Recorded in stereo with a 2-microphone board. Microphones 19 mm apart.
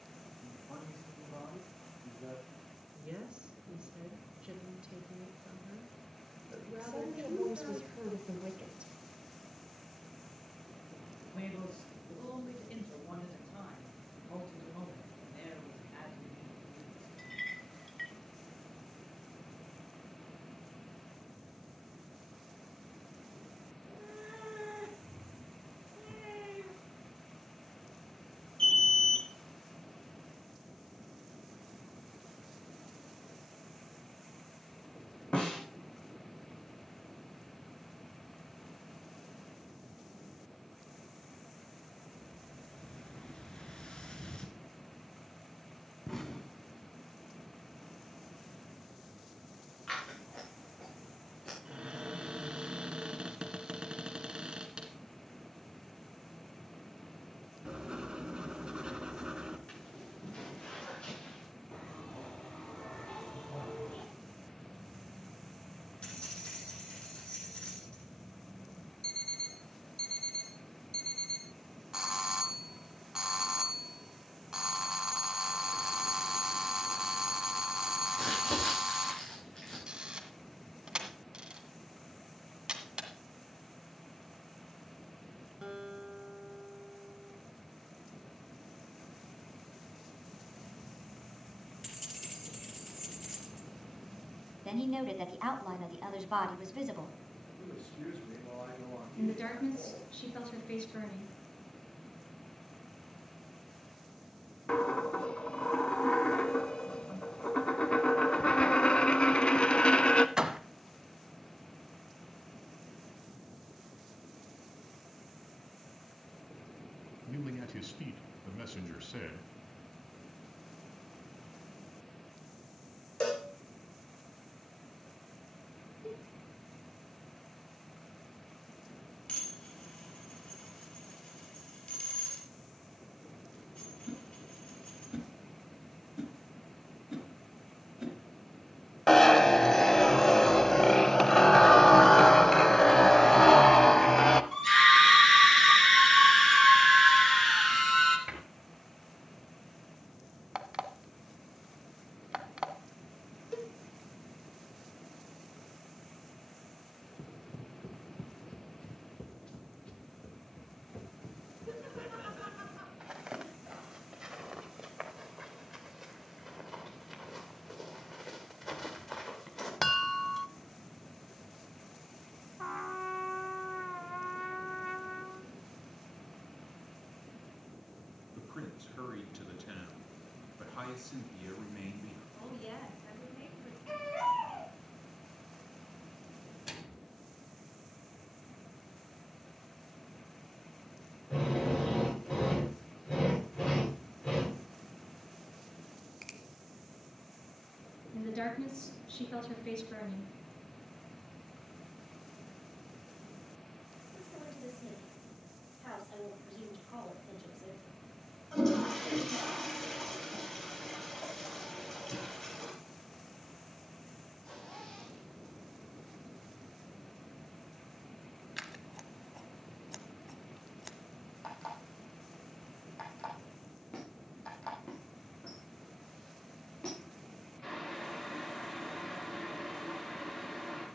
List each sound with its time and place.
0.4 s a man speaking: 65° left (ahead or behind), 6.5 m
3.0 s a woman speaking: 55° right (ahead or behind), 2.5 m
6.8 s a woman speaking: 70° right (ahead or behind), 3 m
11.3 s a man speaking: 70° left (ahead or behind), 4.5 m
17.2 s a clink: 15° left (ahead or behind), 1.0 m
23.8 s a cat meowing: 45° right (ahead or behind), 2.5 m
28.6 s an alarm: 45° left (ahead or behind), 6 m
35.3 s a snare drum: 75° left (ahead or behind), 5 m
42.2 s an explosion: 50° left (ahead or behind), 1.7 m
46.1 s an explosion: 20° left (ahead or behind), 0.8 m
49.9 s scissors: 45° left (ahead or behind), 6.5 m
51.6 s a cupboard door: 60° right (ahead or behind), 1.6 m
57.6 s writing: 50° right (ahead or behind), 1.5 m
59.7 s footsteps: 70° left (ahead or behind), 8 m; by 61.5 s 65° left (ahead or behind), 8 m
61.7 s a bell: 80° left, 3 m
64.2 s keys jangling: 75° left (ahead or behind), 5.5 m
69.0 s an alarm clock: 55° left (ahead or behind), 0.9 m
71.9 s a doorbell: 25° right (ahead or behind), 1.8 m
78.1 s crumpling: 50° left (ahead or behind), 7 m
79.9 s a camera shutter: 50° right (ahead or behind), 2 m
85.6 s a guitar: 40° right (ahead or behind), 2.5 m
90.2 s keys jangling: centre (ahead or behind), 3 m
94.7 s a woman speaking: 35° right (ahead or behind), 1.7 m
97.6 s a man speaking: 70° left (ahead or behind), 6 m
99.2 s a woman speaking: 70° left (ahead or behind), 3.5 m
104.7 s a dropped coin: 70° left (ahead or behind), 0.5 m
110.4 s a door slam: 35° right (ahead or behind), 0.9 m
117.3 s a man speaking: 15° left (ahead or behind), 1.4 m
123.2 s a cowbell: 60° left (ahead or behind), 2.5 m
126.0 s a cowbell: 80° left, 6 m
129.3 s dishes clattering: 75° left (ahead or behind), 3.5 m
134.1 s a whoosh: 25° right (ahead or behind), 3 m
139.1 s a zipper: 25° left (ahead or behind), 0.5 m
144.5 s a scream: 30° left (ahead or behind), 4 m
148.3 s a cupboard door: 65° right (ahead or behind), 3.5 m
150.6 s an alarm clock: 50° right (ahead or behind), 0.7 m
153.5 s a cowbell: 25° left (ahead or behind), 0.9 m
157.2 s running footsteps: 25° left (ahead or behind), 1.0 m; by 162.7 s 65° left (ahead or behind), 3.5 m
161.7 s laughter: 40° right (ahead or behind), 2.5 m
163.0 s footsteps: 45° right (ahead or behind), 3 m; by 169.7 s 20° left (ahead or behind), 4 m
169.8 s a chime: 10° left (ahead or behind), 0.6 m
172.6 s a trumpet: 5° left (ahead or behind), 0.7 m
178.3 s a man speaking: 5° left (ahead or behind), 3 m
182.3 s a woman speaking: 50° left (ahead or behind), 2.5 m
183.9 s a baby crying: 40° left (ahead or behind), 5 m
186.7 s a microwave: 10° right (ahead or behind), 1.5 m
191.3 s a drill: 50° left (ahead or behind), 9.5 m
196.2 s a finger snap: 10° left (ahead or behind), 1.4 m
198.1 s a woman speaking: 50° left (ahead or behind), 4 m
204.1 s a woman speaking: 20° left (ahead or behind), 8.5 m
208.5 s a toilet flushing: 20° left (ahead or behind), 4.5 m
214.4 s a zipper: 45° left (ahead or behind), 4.5 m
218.6 s scissors: centre (ahead or behind), 0.9 m
221.4 s an alarm clock: 75° left (ahead or behind), 4.5 m
223.9 s a squeak: 50° left (ahead or behind), 6.5 m
227.6 s boiling: 25° left (ahead or behind), 5.5 m